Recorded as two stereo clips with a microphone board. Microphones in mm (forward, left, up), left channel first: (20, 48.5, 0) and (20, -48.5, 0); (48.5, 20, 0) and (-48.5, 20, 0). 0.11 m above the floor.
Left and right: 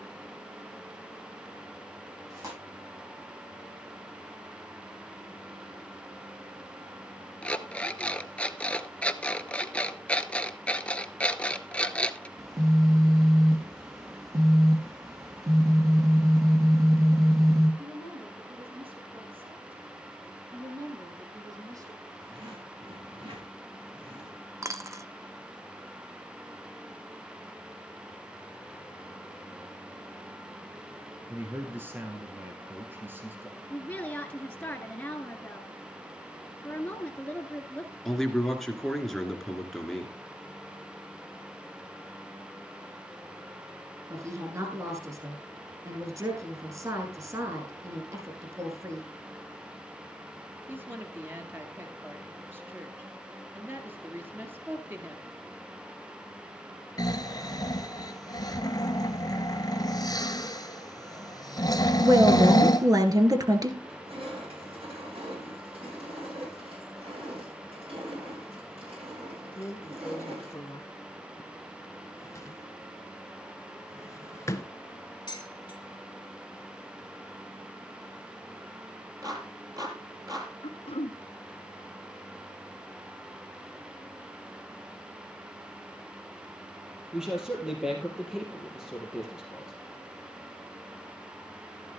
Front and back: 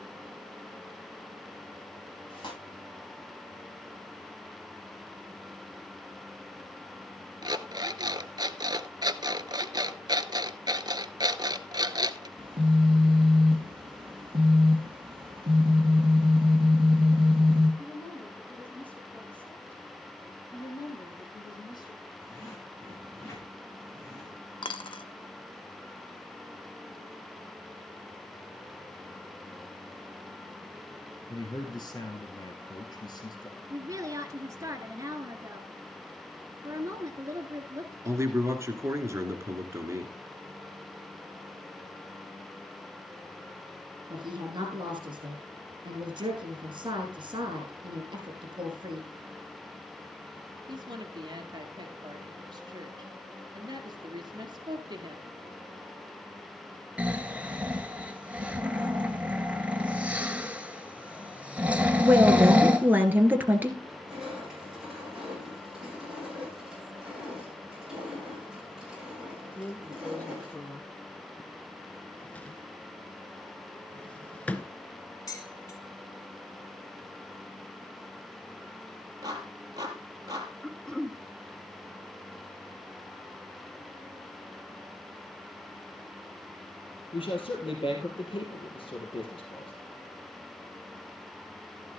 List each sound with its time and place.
2.3 s tearing paper: 35° right, 9.5 m
7.4 s an alarm clock: 160° left, 0.7 m
12.4 s a phone buzzing: 140° right, 2.5 m
17.8 s a woman speaking: 75° right, 6.5 m
20.5 s a woman speaking: 40° right, 4 m
22.2 s a zipper: 60° right, 5.5 m
24.6 s a dropped coin: 30° right, 0.6 m
31.3 s a man speaking: 25° right, 1.9 m
33.7 s a woman speaking: 155° left, 1.4 m
38.0 s a man speaking: 175° left, 1.9 m
44.1 s a woman speaking: 145° right, 6 m
50.7 s a woman speaking: 155° right, 2 m
57.0 s snoring: 110° left, 1.1 m
62.0 s a woman speaking: 115° right, 1.8 m
63.8 s crushing: 95° right, 9 m
69.6 s a drawer: 65° left, 1.0 m
75.3 s dishes clattering: 50° left, 2.5 m
79.2 s a clap: 135° right, 3 m
80.6 s throat clearing: 85° left, 1.3 m
87.1 s a man speaking: 5° right, 4 m